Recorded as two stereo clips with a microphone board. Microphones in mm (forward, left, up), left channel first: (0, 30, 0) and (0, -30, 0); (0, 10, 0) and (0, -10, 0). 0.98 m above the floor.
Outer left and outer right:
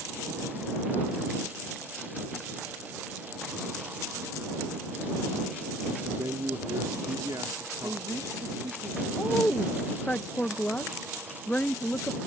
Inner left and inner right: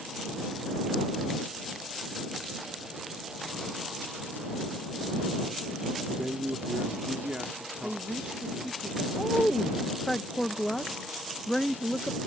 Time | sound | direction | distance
6.1 | a man speaking | 75° right (ahead or behind) | ?
7.8 | a woman speaking | 75° right (ahead or behind) | ?
9.2 | a woman speaking | 25° left (ahead or behind) | ?